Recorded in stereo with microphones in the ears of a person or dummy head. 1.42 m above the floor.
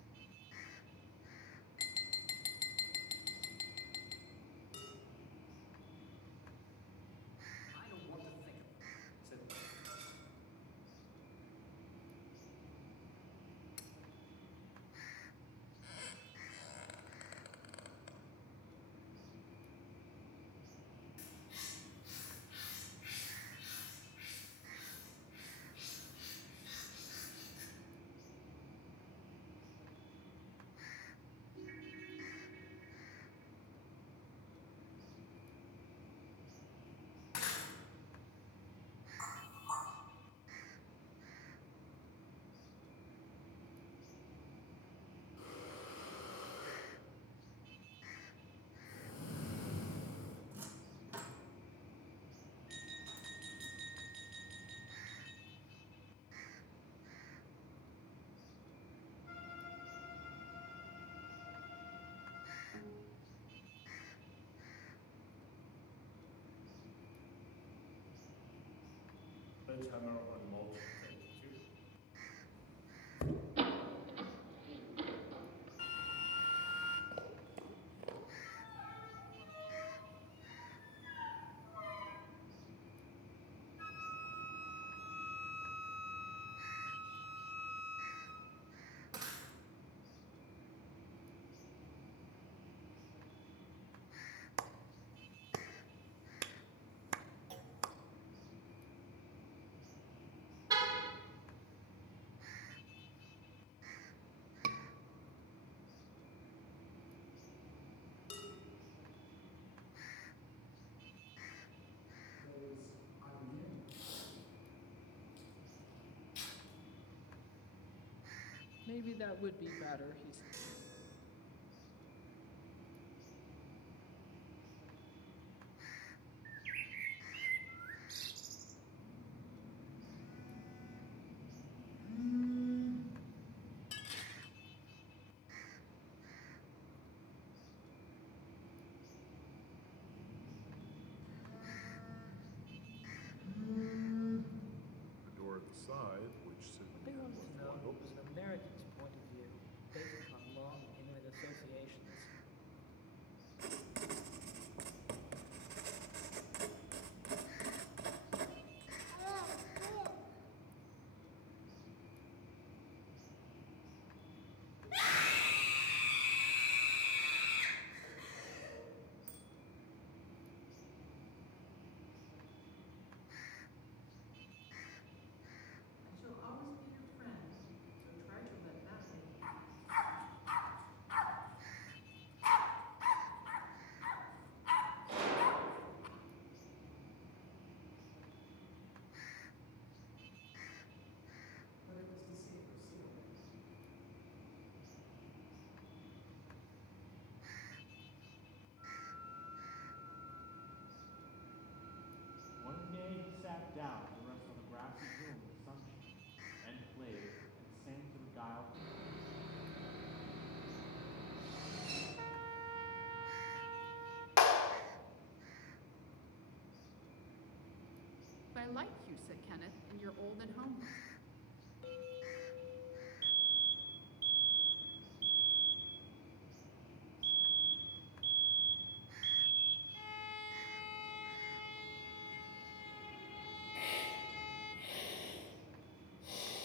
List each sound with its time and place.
1.8 s tapping: 20° left (ahead or behind), 1.2 m
4.7 s dishes clattering: 40° left (ahead or behind), 4.5 m
7.7 s a man speaking: 75° left (ahead or behind), 3.5 m
9.5 s dishes clattering: 30° right (ahead or behind), 4 m
13.8 s cutlery clinking: 50° left (ahead or behind), 1.1 m
15.8 s a squeak: 50° left (ahead or behind), 1.8 m
21.2 s a bird: 60° left (ahead or behind), 4 m
26.7 s tearing paper: 25° right (ahead or behind), 3 m
31.6 s a ringtone: 55° right (ahead or behind), 2.0 m
37.3 s breaking glass: 85° left, 6 m
39.2 s knocking: 25° left (ahead or behind), 7 m
45.4 s breathing: 75° left (ahead or behind), 6 m
50.5 s a cupboard door: 10° right (ahead or behind), 2.5 m
52.7 s tapping: 5° right (ahead or behind), 8 m
59.2 s a violin: 65° left (ahead or behind), 6.5 m
62.7 s a guitar: 65° right (ahead or behind), 2.5 m
69.7 s hammering: 80° left, 2 m
73.6 s a door slam: 35° right (ahead or behind), 2.5 m
75.8 s a flute: 35° left (ahead or behind), 1.7 m
77.1 s running footsteps: 25° right (ahead or behind), 1.5 m; by 78.2 s 50° right (ahead or behind), 2 m
78.4 s a violin: 90° left, 7.5 m
83.8 s a flute: 10° left (ahead or behind), 6.5 m
89.1 s breaking glass: 20° right (ahead or behind), 3 m
94.6 s a clap: 55° right (ahead or behind), 0.5 m
97.5 s a clunk: 35° right (ahead or behind), 1.6 m
100.7 s a car horn: 20° right (ahead or behind), 2.5 m
104.6 s a scream: 50° right (ahead or behind), 1.3 m
108.3 s dishes clattering: 30° left (ahead or behind), 4.5 m
112.4 s a man speaking: 80° left, 6 m
113.9 s tape being pulled: 45° left (ahead or behind), 7.5 m
118.9 s a woman speaking: 45° left (ahead or behind), 0.9 m
120.5 s a chime: 15° right (ahead or behind), 1.9 m
126.5 s a bird: 45° right (ahead or behind), 1.0 m
128.9 s a phone buzzing: 65° left (ahead or behind), 2.5 m
133.9 s dishes clattering: 35° left (ahead or behind), 0.9 m
140.0 s a phone buzzing: 30° left (ahead or behind), 9 m
145.2 s a man speaking: 65° right (ahead or behind), 0.8 m
146.9 s a man speaking: 60° left (ahead or behind), 1.6 m
153.6 s writing: 50° right (ahead or behind), 1.0 m
159.1 s a child speaking: 75° right (ahead or behind), 1.6 m
164.8 s a scream: 60° left (ahead or behind), 9 m
169.3 s a bicycle bell: 75° right (ahead or behind), 4.5 m
176.0 s a woman speaking: 70° left (ahead or behind), 5.5 m
179.4 s a dog barking: 65° left (ahead or behind), 2.5 m
185.1 s a gunshot: 30° right (ahead or behind), 8 m
191.9 s a woman speaking: 85° left, 6 m
198.8 s a flute: 15° right (ahead or behind), 1.8 m
202.6 s a man speaking: 5° left (ahead or behind), 2 m
208.7 s sawing: 25° right (ahead or behind), 6.5 m
212.2 s a trumpet: 25° right (ahead or behind), 0.6 m
214.4 s a clap: 80° left, 1.1 m
218.6 s a woman speaking: 60° right (ahead or behind), 1.0 m
221.8 s a clink: 65° left (ahead or behind), 1.4 m
223.2 s a fire alarm: 45° right (ahead or behind), 2.5 m
229.9 s a violin: 35° left (ahead or behind), 1.5 m
233.8 s a hiss: 50° left (ahead or behind), 4 m